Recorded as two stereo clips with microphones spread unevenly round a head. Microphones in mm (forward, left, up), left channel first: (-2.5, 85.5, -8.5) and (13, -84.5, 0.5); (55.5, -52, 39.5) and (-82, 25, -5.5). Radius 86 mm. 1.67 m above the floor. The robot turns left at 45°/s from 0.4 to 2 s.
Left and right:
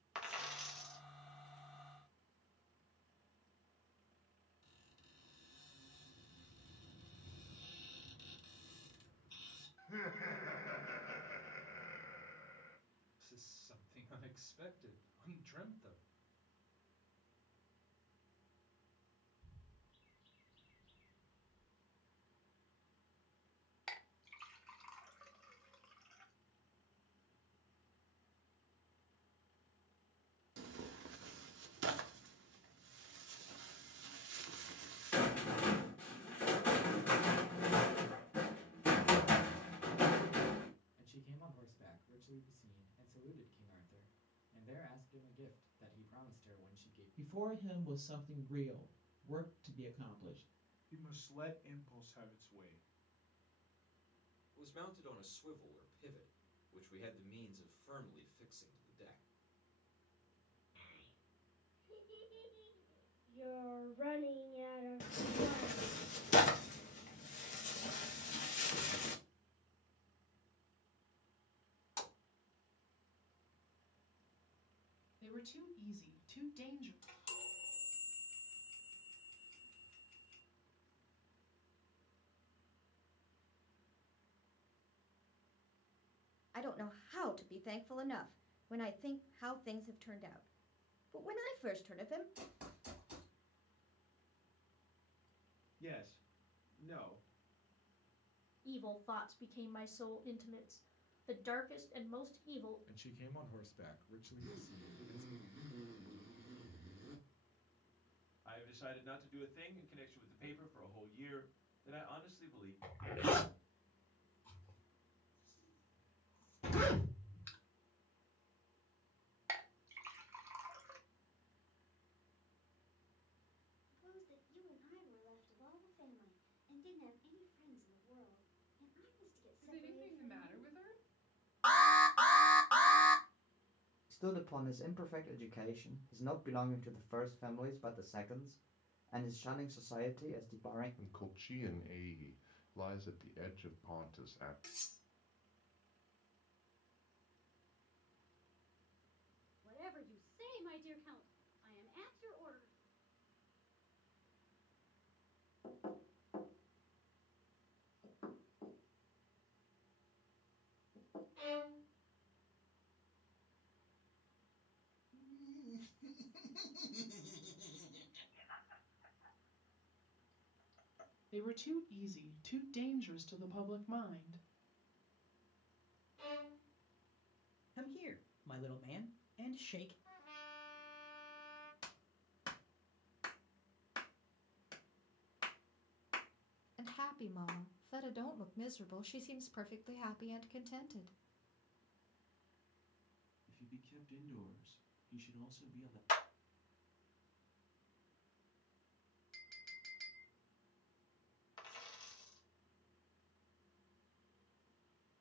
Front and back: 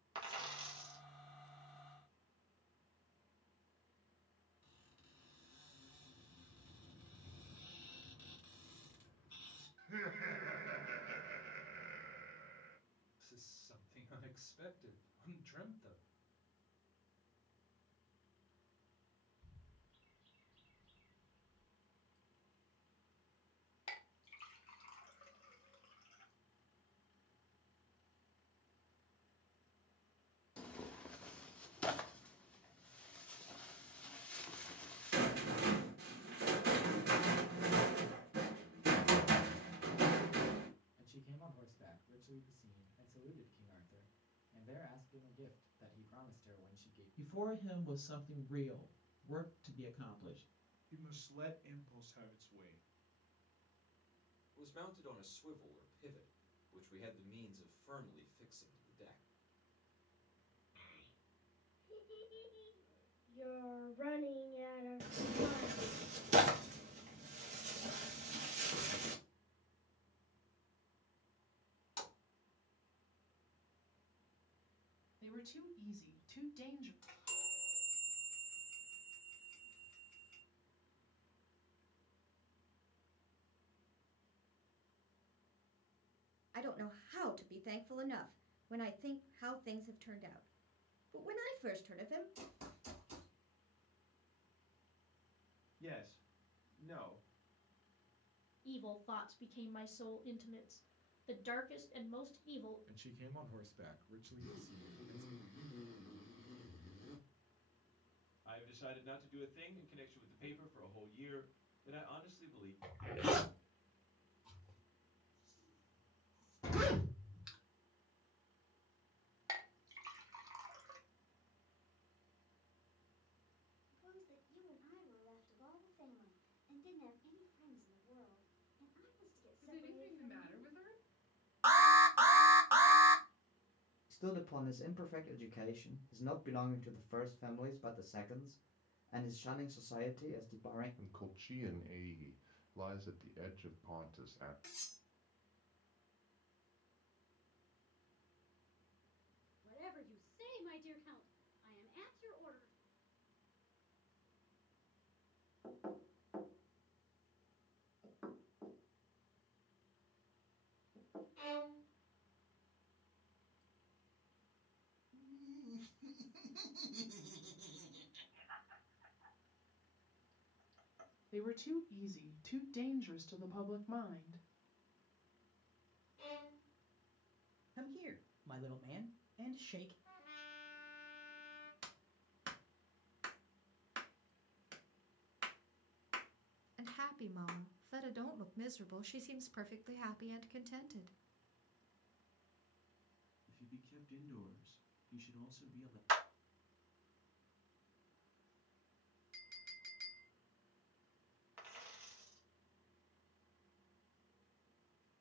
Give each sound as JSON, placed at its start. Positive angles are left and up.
{"t": 0.1, "sound": "a dropped coin", "azimuth_deg": -150, "distance_m": 1.0}
{"t": 4.6, "sound": "a squeak", "azimuth_deg": 30, "distance_m": 2.5}
{"t": 9.8, "sound": "laughter", "azimuth_deg": 170, "distance_m": 0.9}
{"t": 13.2, "sound": "a man speaking", "azimuth_deg": 0, "distance_m": 1.5}
{"t": 19.4, "sound": "a bird", "azimuth_deg": 105, "distance_m": 1.4}
{"t": 23.9, "sound": "a clink", "azimuth_deg": 5, "distance_m": 0.9}
{"t": 30.6, "sound": "tearing paper", "azimuth_deg": -110, "distance_m": 0.5}
{"t": 35.1, "sound": "a rattle", "azimuth_deg": 175, "distance_m": 1.1}
{"t": 41.0, "sound": "a man speaking", "azimuth_deg": 45, "distance_m": 1.1}
{"t": 47.2, "sound": "a woman speaking", "azimuth_deg": -30, "distance_m": 1.0}
{"t": 50.9, "sound": "a man speaking", "azimuth_deg": 175, "distance_m": 1.0}
{"t": 54.5, "sound": "a man speaking", "azimuth_deg": 35, "distance_m": 1.8}
{"t": 60.8, "sound": "a child speaking", "azimuth_deg": 35, "distance_m": 1.9}
{"t": 65.0, "sound": "tearing paper", "azimuth_deg": 100, "distance_m": 0.7}
{"t": 72.0, "sound": "a splash", "azimuth_deg": 20, "distance_m": 1.3}
{"t": 75.2, "sound": "a woman speaking", "azimuth_deg": 40, "distance_m": 2.0}
{"t": 77.0, "sound": "a chime", "azimuth_deg": 45, "distance_m": 2.0}
{"t": 86.5, "sound": "a woman speaking", "azimuth_deg": -175, "distance_m": 0.7}
{"t": 92.3, "sound": "running footsteps", "azimuth_deg": -155, "distance_m": 2.0}
{"t": 95.8, "sound": "a man speaking", "azimuth_deg": 50, "distance_m": 1.7}
{"t": 98.7, "sound": "a woman speaking", "azimuth_deg": 20, "distance_m": 1.0}
{"t": 102.9, "sound": "a man speaking", "azimuth_deg": 115, "distance_m": 0.7}
{"t": 104.2, "sound": "a zipper", "azimuth_deg": -15, "distance_m": 2.0}
{"t": 108.5, "sound": "a man speaking", "azimuth_deg": 20, "distance_m": 1.9}
{"t": 112.8, "sound": "a zipper", "azimuth_deg": 25, "distance_m": 0.8}
{"t": 116.6, "sound": "an explosion", "azimuth_deg": 40, "distance_m": 1.2}
{"t": 119.5, "sound": "a clink", "azimuth_deg": -130, "distance_m": 0.7}
{"t": 123.9, "sound": "a woman speaking", "azimuth_deg": 40, "distance_m": 1.8}
{"t": 129.6, "sound": "a woman speaking", "azimuth_deg": 0, "distance_m": 1.9}
{"t": 131.6, "sound": "an alarm", "azimuth_deg": 165, "distance_m": 0.7}
{"t": 134.1, "sound": "a man speaking", "azimuth_deg": 15, "distance_m": 0.6}
{"t": 141.0, "sound": "a man speaking", "azimuth_deg": 80, "distance_m": 0.6}
{"t": 144.6, "sound": "cutlery clinking", "azimuth_deg": 30, "distance_m": 2.0}
{"t": 149.6, "sound": "a woman speaking", "azimuth_deg": -5, "distance_m": 1.4}
{"t": 155.6, "sound": "knocking", "azimuth_deg": 45, "distance_m": 0.6}
{"t": 161.4, "sound": "a violin", "azimuth_deg": -5, "distance_m": 2.0}
{"t": 165.1, "sound": "laughter", "azimuth_deg": 135, "distance_m": 0.9}
{"t": 171.3, "sound": "a woman speaking", "azimuth_deg": 40, "distance_m": 0.9}
{"t": 176.2, "sound": "a violin", "azimuth_deg": 5, "distance_m": 1.4}
{"t": 177.8, "sound": "a man speaking", "azimuth_deg": 75, "distance_m": 0.5}
{"t": 180.1, "sound": "a trumpet", "azimuth_deg": 30, "distance_m": 1.2}
{"t": 181.8, "sound": "a clap", "azimuth_deg": 155, "distance_m": 1.1}
{"t": 186.8, "sound": "a woman speaking", "azimuth_deg": 150, "distance_m": 0.5}
{"t": 193.5, "sound": "a man speaking", "azimuth_deg": 40, "distance_m": 2.0}
{"t": 196.1, "sound": "a clap", "azimuth_deg": 145, "distance_m": 1.1}
{"t": 199.3, "sound": "a clink", "azimuth_deg": -175, "distance_m": 1.4}
{"t": 201.6, "sound": "a dropped coin", "azimuth_deg": 55, "distance_m": 1.0}